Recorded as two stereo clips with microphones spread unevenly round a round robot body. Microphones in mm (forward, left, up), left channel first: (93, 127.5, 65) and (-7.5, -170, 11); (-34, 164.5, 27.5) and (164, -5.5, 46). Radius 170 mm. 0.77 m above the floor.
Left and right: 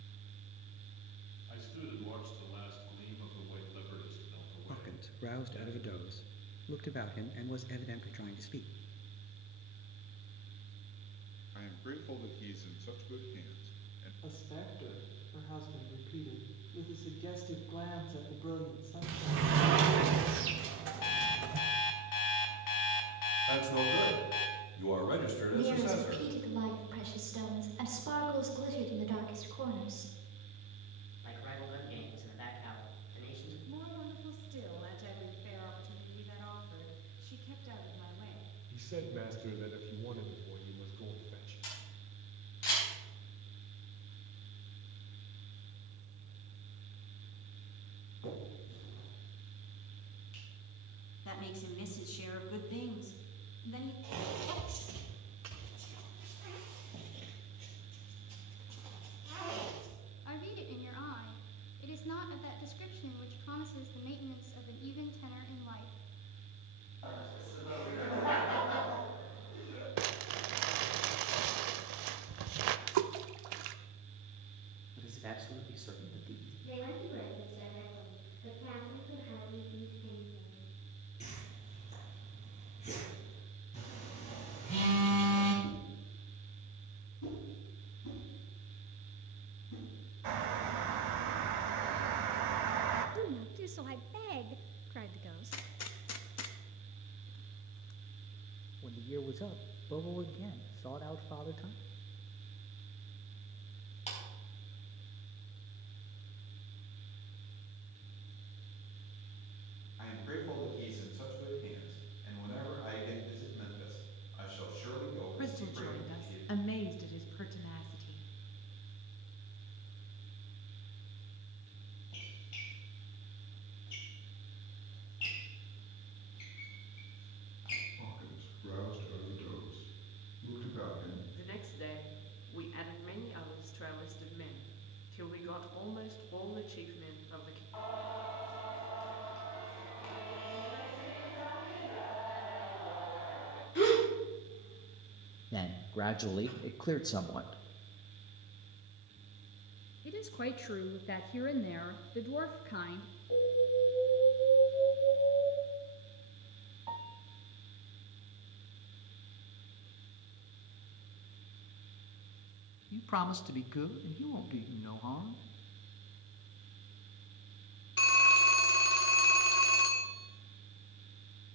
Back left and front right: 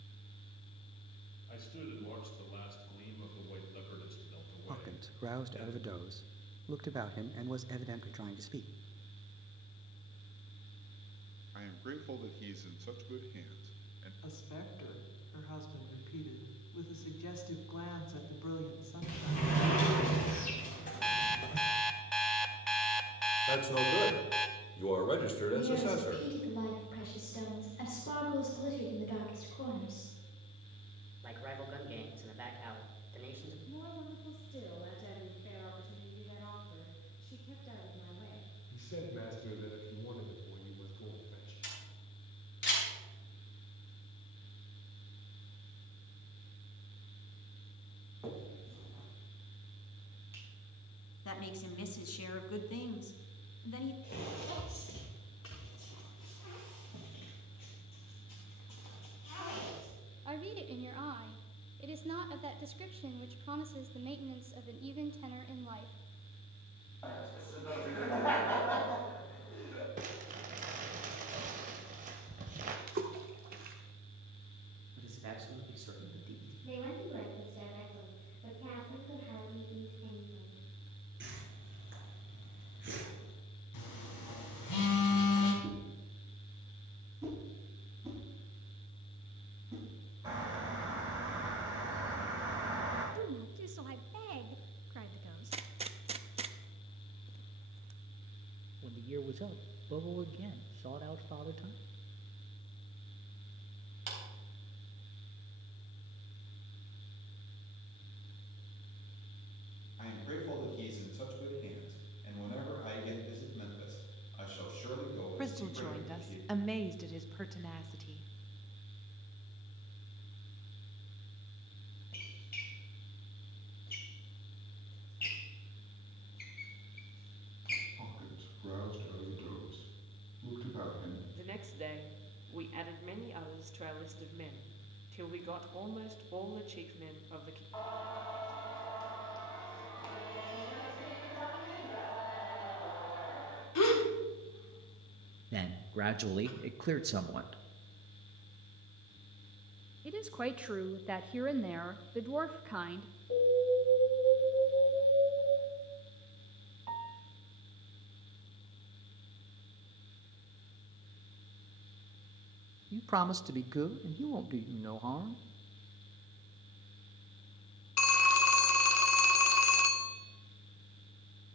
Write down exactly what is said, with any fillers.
Hawkins, roused out of a doze, looked about him and was evidently trying to speak. I am grateful that he is in such good hands. And a spectre, her husband repeated, with a suggestive glance at the brilliant sunshine. That's no good. You are registered as Mirrors assessor. repeated the line of precious stones, and sparkles glittered in the darkest corners. Like rival gun gangs in a back alley, the nation's... More wonderful still, at every fair opportunity that offered, she kept out of my way. He said, Master, that if you wanted a boy, you must go and fetch him. That makes him miss his share of good things. And then he... I read it in your eye. It is not of that description which promises the maintenance of an even tenor in life. It is absolutely certain indeed. They went to breakfast directly, but Catherine could hardly eat anything. Do not do so, I beg, cried the ghost. When the year was up, Bobo again sought out Father Time. I am grateful that he is in such good hands, and whenever I again visit Memphis, I shall surely go and see Christian joined us, amazed at his pertinacity. Hawkins, roused out of a doze, looked about him. The next day, we added many others to our list of men, till we got almost all the chief men of the kingdom. Then, gradually, it cleared somewhat. It is quite true that here and there, the dwarf kind... You promise to be good, and he won't do you no harm.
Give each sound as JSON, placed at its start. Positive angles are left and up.
{"t": 1.5, "sound": "a man speaking", "azimuth_deg": 85, "distance_m": 4.0}
{"t": 4.7, "sound": "a man speaking", "azimuth_deg": 30, "distance_m": 0.6}
{"t": 11.6, "sound": "a man speaking", "azimuth_deg": 10, "distance_m": 1.1}
{"t": 14.2, "sound": "a woman speaking", "azimuth_deg": 150, "distance_m": 1.8}
{"t": 19.0, "sound": "a sliding door", "azimuth_deg": -155, "distance_m": 2.0}
{"t": 21.0, "sound": "an alarm clock", "azimuth_deg": 50, "distance_m": 1.4}
{"t": 23.5, "sound": "a man speaking", "azimuth_deg": 70, "distance_m": 2.5}
{"t": 25.5, "sound": "a woman speaking", "azimuth_deg": -160, "distance_m": 2.5}
{"t": 31.2, "sound": "a man speaking", "azimuth_deg": 45, "distance_m": 3.5}
{"t": 33.6, "sound": "a woman speaking", "azimuth_deg": -145, "distance_m": 3.5}
{"t": 38.7, "sound": "a man speaking", "azimuth_deg": -170, "distance_m": 2.5}
{"t": 41.6, "sound": "a camera shutter", "azimuth_deg": 90, "distance_m": 7.0}
{"t": 48.2, "sound": "a finger snap", "azimuth_deg": 40, "distance_m": 6.0}
{"t": 51.2, "sound": "a woman speaking", "azimuth_deg": 120, "distance_m": 1.4}
{"t": 54.0, "sound": "footsteps", "azimuth_deg": -155, "distance_m": 4.0}
{"t": 60.2, "sound": "a woman speaking", "azimuth_deg": 30, "distance_m": 1.2}
{"t": 67.0, "sound": "laughter", "azimuth_deg": 60, "distance_m": 5.0}
{"t": 70.0, "sound": "crumpling", "azimuth_deg": -100, "distance_m": 0.7}
{"t": 72.9, "sound": "a splash", "azimuth_deg": -105, "distance_m": 0.8}
{"t": 75.0, "sound": "a man speaking", "azimuth_deg": -25, "distance_m": 2.5}
{"t": 76.6, "sound": "a woman speaking", "azimuth_deg": 25, "distance_m": 5.5}
{"t": 81.2, "sound": "a whoosh", "azimuth_deg": 5, "distance_m": 5.5}
{"t": 83.7, "sound": "a phone buzzing", "azimuth_deg": 145, "distance_m": 3.0}
{"t": 85.6, "sound": "a whoosh", "azimuth_deg": 40, "distance_m": 6.5}
{"t": 90.2, "sound": "a bird", "azimuth_deg": -120, "distance_m": 2.5}
{"t": 93.2, "sound": "a woman speaking", "azimuth_deg": -65, "distance_m": 0.7}
{"t": 95.5, "sound": "a gunshot", "azimuth_deg": 30, "distance_m": 0.8}
{"t": 98.8, "sound": "a man speaking", "azimuth_deg": -20, "distance_m": 0.6}
{"t": 104.1, "sound": "a clap", "azimuth_deg": 0, "distance_m": 4.0}
{"t": 110.0, "sound": "a man speaking", "azimuth_deg": 75, "distance_m": 5.0}
{"t": 115.4, "sound": "a woman speaking", "azimuth_deg": 55, "distance_m": 1.0}
{"t": 122.1, "sound": "a squeak", "azimuth_deg": 85, "distance_m": 2.5}
{"t": 128.0, "sound": "a man speaking", "azimuth_deg": 30, "distance_m": 5.5}
{"t": 131.3, "sound": "a woman speaking", "azimuth_deg": 25, "distance_m": 1.6}
{"t": 137.7, "sound": "singing", "azimuth_deg": 65, "distance_m": 3.5}
{"t": 143.8, "sound": "a gasp", "azimuth_deg": 135, "distance_m": 2.0}
{"t": 145.5, "sound": "a man speaking", "azimuth_deg": -10, "distance_m": 0.6}
{"t": 150.1, "sound": "a woman speaking", "azimuth_deg": 50, "distance_m": 0.5}
{"t": 153.3, "sound": "an alarm", "azimuth_deg": 105, "distance_m": 4.0}
{"t": 156.9, "sound": "a piano", "azimuth_deg": -40, "distance_m": 1.0}
{"t": 162.9, "sound": "a man speaking", "azimuth_deg": 40, "distance_m": 0.7}
{"t": 168.0, "sound": "a phone ringing", "azimuth_deg": 135, "distance_m": 1.0}